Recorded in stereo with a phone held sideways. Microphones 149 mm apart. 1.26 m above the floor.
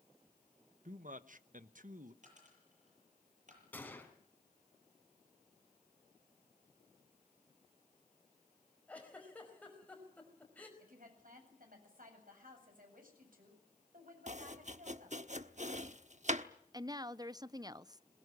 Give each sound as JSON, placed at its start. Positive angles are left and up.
{"t": 0.8, "sound": "a man speaking", "side_deg": -60, "distance_m": 1.1}
{"t": 2.2, "sound": "a dropped coin", "side_deg": -55, "distance_m": 8.0}
{"t": 3.7, "sound": "a gunshot", "side_deg": 10, "distance_m": 3.0}
{"t": 8.9, "sound": "a giggle", "side_deg": 10, "distance_m": 5.0}
{"t": 10.8, "sound": "a woman speaking", "side_deg": -70, "distance_m": 8.0}
{"t": 14.3, "sound": "chopping", "side_deg": -50, "distance_m": 1.1}
{"t": 16.7, "sound": "a woman speaking", "side_deg": -25, "distance_m": 0.7}